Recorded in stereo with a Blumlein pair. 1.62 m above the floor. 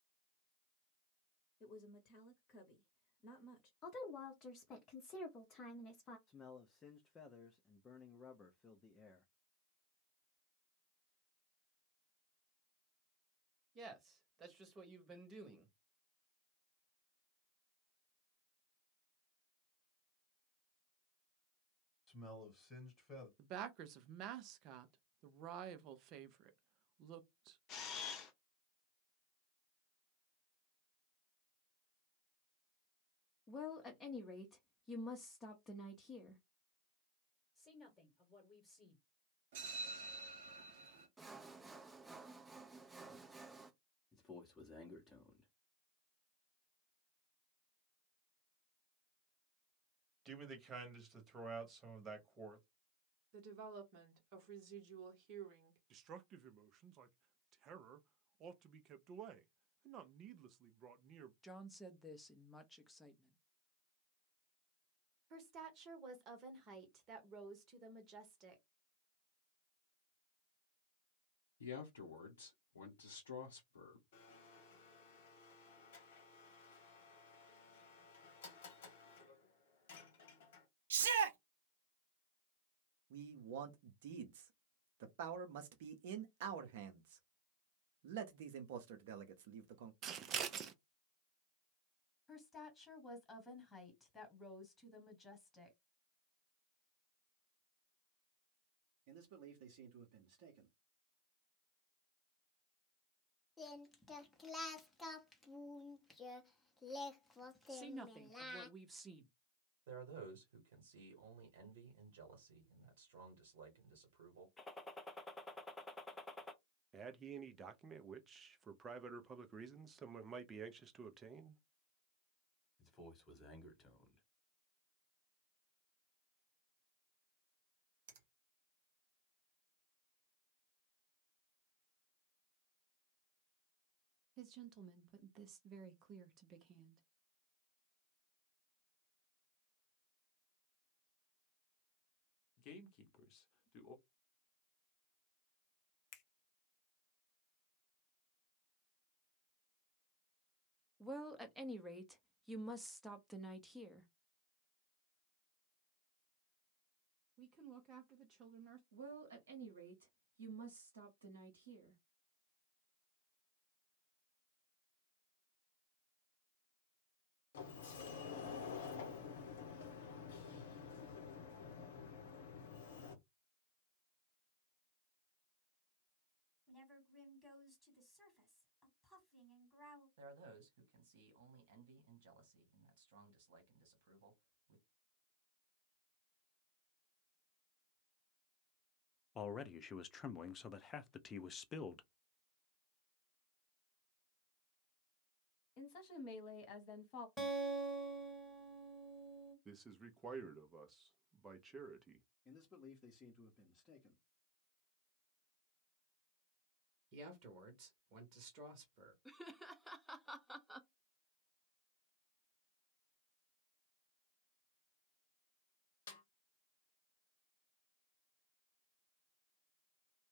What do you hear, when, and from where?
1.6 s a woman speaking: 35° left, 1.0 m
3.8 s a woman speaking: 30° left, 0.8 m
6.3 s a man speaking: 20° left, 0.5 m
13.8 s a man speaking: 25° right, 1.1 m
22.1 s a man speaking: 10° left, 1.4 m
23.4 s a woman speaking: 40° right, 0.6 m
27.7 s a camera shutter: 35° left, 0.8 m
33.5 s a woman speaking: 20° left, 0.8 m
37.5 s a woman speaking: 15° left, 1.3 m
39.5 s a bell: 55° right, 1.0 m
41.2 s sawing: 10° right, 0.6 m
44.1 s a man speaking: 10° left, 0.9 m
50.2 s a man speaking: 20° right, 1.1 m
53.3 s a woman speaking: 40° right, 1.0 m
55.9 s a man speaking: 35° right, 0.6 m
61.4 s a woman speaking: 5° left, 0.7 m
65.3 s a woman speaking: 30° right, 1.1 m
71.6 s a man speaking: 70° left, 0.7 m
74.1 s a blender: 60° left, 1.0 m
80.9 s a shout: 65° right, 0.6 m
83.1 s a man speaking: 55° right, 0.8 m
90.0 s scissors: 30° right, 0.5 m
92.3 s a woman speaking: 15° left, 1.5 m
99.1 s a man speaking: 50° right, 0.9 m
103.6 s singing: 10° left, 0.8 m
107.7 s a woman speaking: 10° right, 0.9 m
109.9 s a man speaking: 55° right, 1.2 m
114.6 s a gunshot: 10° left, 0.6 m
116.9 s a man speaking: 20° right, 0.6 m
122.8 s a man speaking: 20° left, 1.4 m
128.1 s a finger snap: 60° right, 1.4 m
134.4 s a woman speaking: 30° right, 0.7 m
142.6 s a man speaking: 40° left, 0.8 m
146.1 s a finger snap: 40° left, 0.5 m
151.0 s a woman speaking: straight ahead, 0.8 m
157.4 s a woman speaking: 30° right, 0.6 m
158.9 s a woman speaking: 65° right, 1.0 m
167.5 s a sliding door: 60° left, 0.8 m
176.7 s a woman speaking: 5° left, 1.4 m
180.2 s a man speaking: 55° right, 1.4 m
189.3 s a man speaking: 25° left, 0.5 m
195.8 s a woman speaking: 45° left, 1.1 m
197.4 s a guitar: 10° left, 1.4 m
199.7 s a man speaking: 15° right, 0.7 m
202.4 s a man speaking: 20° left, 0.9 m
207.1 s a man speaking: 40° right, 1.1 m
209.2 s laughter: straight ahead, 0.5 m
216.1 s a snare drum: 65° left, 0.9 m